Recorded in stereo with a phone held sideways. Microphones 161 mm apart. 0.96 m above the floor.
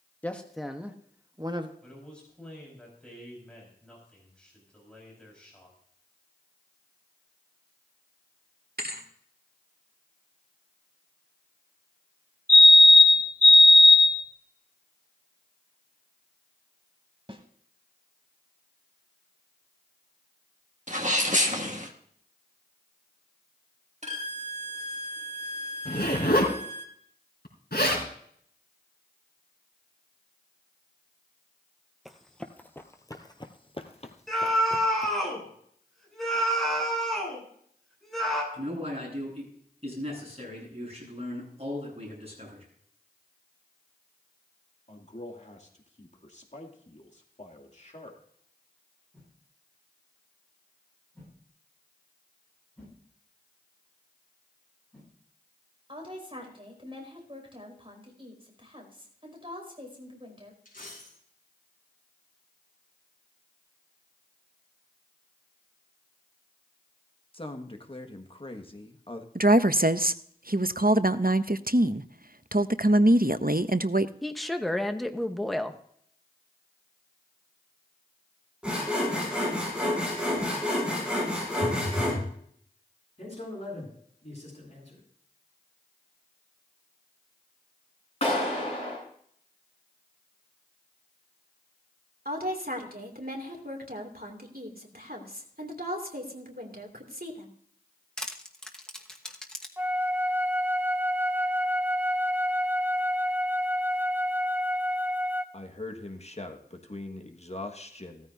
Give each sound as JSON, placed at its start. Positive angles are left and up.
{"t": 0.2, "sound": "a man speaking", "side_deg": 10, "distance_m": 1.0}
{"t": 1.8, "sound": "a man speaking", "side_deg": 5, "distance_m": 4.5}
{"t": 8.8, "sound": "a thud", "side_deg": -75, "distance_m": 1.4}
{"t": 12.5, "sound": "a fire alarm", "side_deg": -55, "distance_m": 3.0}
{"t": 17.3, "sound": "a snare drum", "side_deg": -35, "distance_m": 1.3}
{"t": 20.9, "sound": "a sneeze", "side_deg": -50, "distance_m": 1.3}
{"t": 24.0, "sound": "a violin", "side_deg": -45, "distance_m": 1.8}
{"t": 25.9, "sound": "a zipper", "side_deg": 80, "distance_m": 3.5}
{"t": 32.0, "sound": "running footsteps", "side_deg": 0, "distance_m": 1.4}
{"t": 34.3, "sound": "a scream", "side_deg": 0, "distance_m": 7.5}
{"t": 38.5, "sound": "a man speaking", "side_deg": -40, "distance_m": 9.5}
{"t": 44.9, "sound": "a man speaking", "side_deg": 45, "distance_m": 2.5}
{"t": 49.1, "sound": "a whoosh", "side_deg": 10, "distance_m": 9.0}
{"t": 55.9, "sound": "a woman speaking", "side_deg": -35, "distance_m": 5.5}
{"t": 60.6, "sound": "a dropped coin", "side_deg": 55, "distance_m": 4.5}
{"t": 67.3, "sound": "a woman speaking", "side_deg": 35, "distance_m": 1.4}
{"t": 69.3, "sound": "a woman speaking", "side_deg": -65, "distance_m": 0.6}
{"t": 74.2, "sound": "a woman speaking", "side_deg": 0, "distance_m": 1.0}
{"t": 78.6, "sound": "sawing", "side_deg": -5, "distance_m": 7.0}
{"t": 81.6, "sound": "a phone buzzing", "side_deg": 65, "distance_m": 2.5}
{"t": 83.2, "sound": "a man speaking", "side_deg": 40, "distance_m": 10.0}
{"t": 88.2, "sound": "a clap", "side_deg": 40, "distance_m": 9.0}
{"t": 92.2, "sound": "a woman speaking", "side_deg": -70, "distance_m": 2.5}
{"t": 98.2, "sound": "crushing", "side_deg": 5, "distance_m": 1.3}
{"t": 99.8, "sound": "a flute", "side_deg": -10, "distance_m": 0.7}
{"t": 105.5, "sound": "a man speaking", "side_deg": 40, "distance_m": 1.4}